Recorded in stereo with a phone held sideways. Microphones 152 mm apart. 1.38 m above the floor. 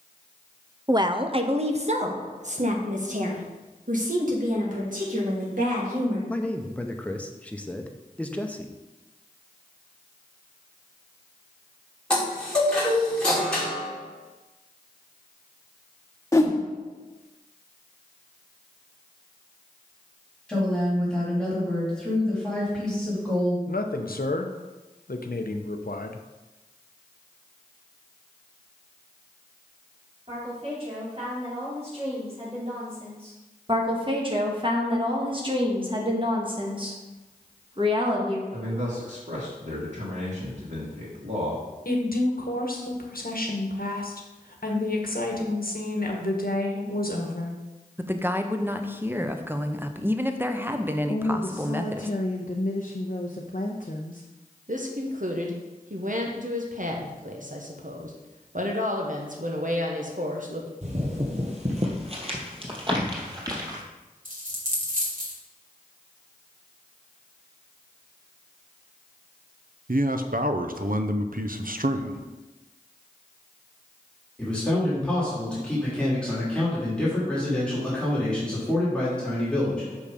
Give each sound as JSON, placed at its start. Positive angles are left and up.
{"t": 0.9, "sound": "a woman speaking", "side_deg": -25, "distance_m": 0.5}
{"t": 6.3, "sound": "a man speaking", "side_deg": 10, "distance_m": 0.7}
{"t": 12.1, "sound": "a chime", "side_deg": 5, "distance_m": 2.5}
{"t": 16.3, "sound": "a whoosh", "side_deg": 20, "distance_m": 0.9}
{"t": 20.5, "sound": "a woman speaking", "side_deg": 5, "distance_m": 3.5}
{"t": 23.7, "sound": "a man speaking", "side_deg": 75, "distance_m": 0.7}
{"t": 30.3, "sound": "a woman speaking", "side_deg": -40, "distance_m": 4.0}
{"t": 33.7, "sound": "a woman speaking", "side_deg": -35, "distance_m": 1.4}
{"t": 38.5, "sound": "a man speaking", "side_deg": -55, "distance_m": 1.8}
{"t": 41.9, "sound": "a woman speaking", "side_deg": 75, "distance_m": 1.4}
{"t": 48.0, "sound": "a woman speaking", "side_deg": -15, "distance_m": 0.7}
{"t": 51.1, "sound": "a woman speaking", "side_deg": 60, "distance_m": 0.7}
{"t": 54.7, "sound": "a woman speaking", "side_deg": -60, "distance_m": 1.0}
{"t": 60.8, "sound": "footsteps", "side_deg": -50, "distance_m": 2.0}
{"t": 64.2, "sound": "a dropped coin", "side_deg": -65, "distance_m": 2.0}
{"t": 69.9, "sound": "a man speaking", "side_deg": -65, "distance_m": 0.6}
{"t": 74.4, "sound": "a man speaking", "side_deg": 5, "distance_m": 3.0}